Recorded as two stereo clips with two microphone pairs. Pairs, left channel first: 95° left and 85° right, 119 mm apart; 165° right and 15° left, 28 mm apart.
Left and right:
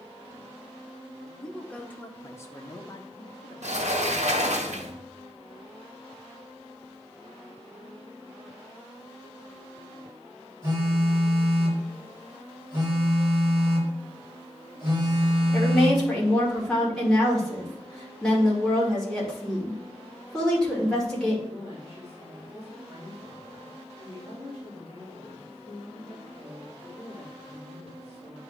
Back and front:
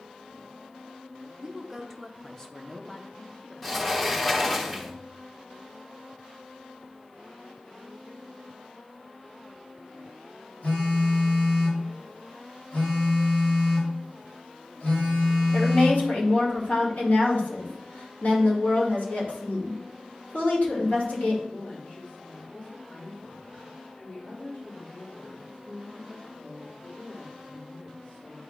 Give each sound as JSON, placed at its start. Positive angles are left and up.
{"t": 1.4, "sound": "a woman speaking", "azimuth_deg": 0, "distance_m": 0.7}
{"t": 3.6, "sound": "a sliding door", "azimuth_deg": -80, "distance_m": 0.9}
{"t": 10.6, "sound": "a phone buzzing", "azimuth_deg": -150, "distance_m": 3.5}
{"t": 15.5, "sound": "a woman speaking", "azimuth_deg": -175, "distance_m": 2.5}
{"t": 21.5, "sound": "a woman speaking", "azimuth_deg": -140, "distance_m": 2.5}